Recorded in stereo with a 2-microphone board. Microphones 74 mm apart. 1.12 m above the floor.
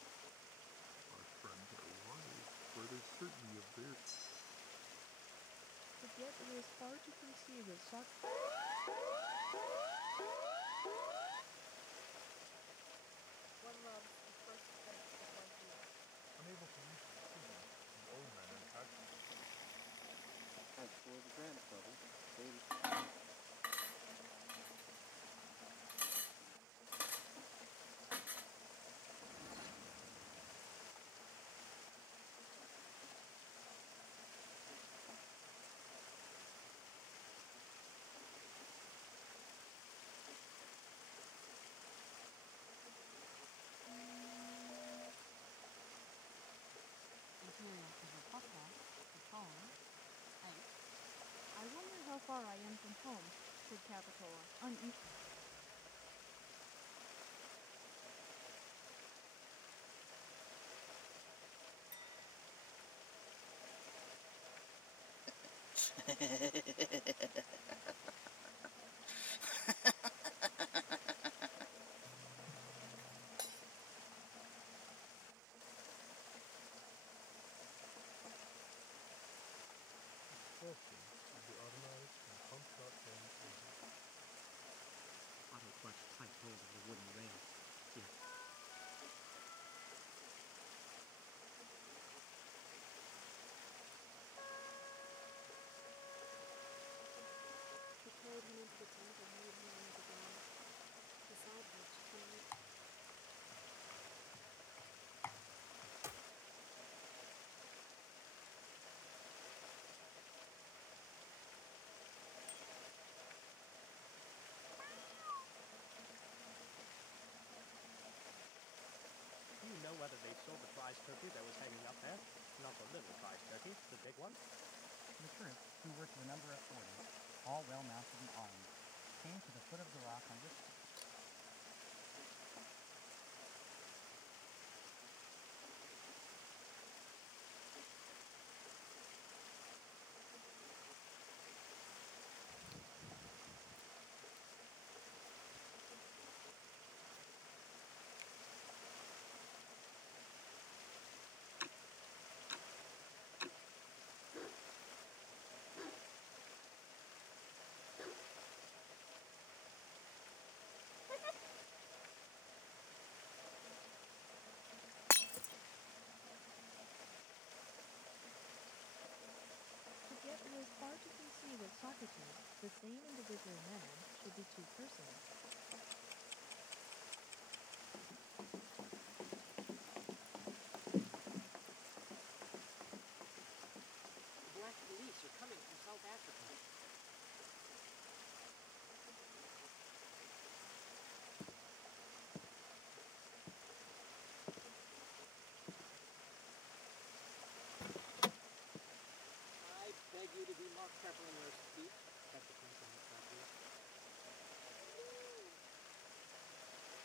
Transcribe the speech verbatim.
Our friends are wise, for it is certainly of their... But yet it is hard to conceive that such... One loves the first sense of one's life. Unable to reach the city, the old man and actions. As for the grandfather, they... I wonder how far I am from home, said Capitola, uneasy. Otto clutched tight hold of the wooden rail. Yes. He carried him into the tent and laid him on the ground, beside which he lay. Do you know whether they sold the prize turkey that was hanging up there? Not the little prize turkey, the big one. The troops, who were to the number of forty, all well mounted and armed, came to the foot of the rock on which... Yet it is hard to conceive that Socrates, the same individual man, should be two persons. The Black Police are coming from South Africa. I beg you to be more careful in your speech, said the prince in his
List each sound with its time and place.
1.1 s a man speaking: 40° right (ahead or behind); by 4.0 s 50° right (ahead or behind)
4.1 s a bell: 45° left (ahead or behind)
6.0 s a woman speaking: centre (ahead or behind)
8.2 s a siren: 45° left (ahead or behind); by 11.4 s 80° left
13.6 s a woman speaking: 55° left (ahead or behind)
16.4 s a man speaking: 35° right (ahead or behind)
19.0 s frying: 55° left (ahead or behind)
20.8 s a man speaking: centre (ahead or behind)
22.7 s dishes clattering: 25° right (ahead or behind)
29.1 s a whoosh: 65° right (ahead or behind)
43.9 s a bell: 75° left (ahead or behind)
47.4 s a woman speaking: 75° right (ahead or behind)
51.5 s a woman speaking: 25° right (ahead or behind)
55.0 s an explosion: 35° left (ahead or behind)
61.9 s a clink: 75° right (ahead or behind)
65.3 s laughter: 20° left (ahead or behind)
72.0 s writing: 25° left (ahead or behind)
73.4 s breaking glass: 65° right (ahead or behind)
80.3 s a man speaking: 85° left
85.5 s a man speaking: 5° right (ahead or behind)
88.2 s a flute: 45° left (ahead or behind)
94.4 s a trumpet: 90° left
98.0 s a woman speaking: 85° right
102.5 s typing on a keyboard: 30° left (ahead or behind)
106.0 s a clap: 40° right (ahead or behind)
112.5 s a bicycle bell: 85° right
114.8 s a cat meowing: 30° right (ahead or behind)
119.6 s a man speaking: 65° left (ahead or behind)
125.2 s a man speaking: 5° left (ahead or behind)
131.0 s a camera shutter: 80° right
142.5 s chewing: 15° right (ahead or behind)
148.2 s a finger snap: 60° right (ahead or behind)
151.6 s ticking: 30° right (ahead or behind)
154.3 s a dog barking: 10° left (ahead or behind)
161.1 s a giggle: 30° left (ahead or behind)
165.1 s breaking glass: 35° left (ahead or behind)
170.1 s a woman speaking: 15° left (ahead or behind)
175.5 s ticking: 40° right (ahead or behind)
177.9 s running footsteps: 60° left (ahead or behind); by 184.3 s 35° right (ahead or behind)
184.5 s a man speaking: 15° right (ahead or behind)
191.4 s footsteps: 15° left (ahead or behind); by 198.8 s 80° left
197.8 s a door slam: 65° left (ahead or behind)
199.6 s a man speaking: 75° right (ahead or behind)
204.8 s a bird: 85° left